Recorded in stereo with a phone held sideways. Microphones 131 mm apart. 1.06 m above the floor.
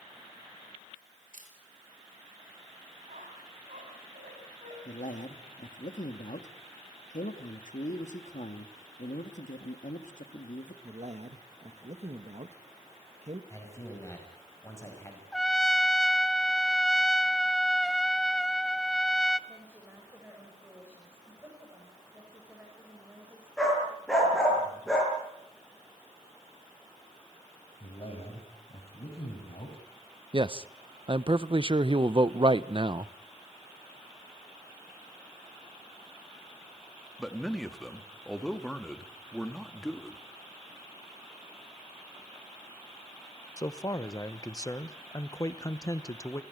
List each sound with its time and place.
1.3 s a camera shutter: 85° right, 5 m
3.1 s a squeak: 85° right, 6.5 m
4.8 s a man speaking: 75° left (ahead or behind), 1.9 m
10.8 s a man speaking: 55° right (ahead or behind), 1.6 m
13.5 s a man speaking: 20° left (ahead or behind), 5.5 m
15.3 s a trumpet: centre (ahead or behind), 0.6 m
19.5 s a woman speaking: 15° right (ahead or behind), 6 m
23.6 s a dog barking: 5° left (ahead or behind), 7 m
27.8 s a man speaking: 45° left (ahead or behind), 6.5 m
30.3 s a man speaking: 40° right (ahead or behind), 0.7 m
37.2 s a man speaking: 5° left (ahead or behind), 1.6 m
43.6 s a man speaking: 25° left (ahead or behind), 0.8 m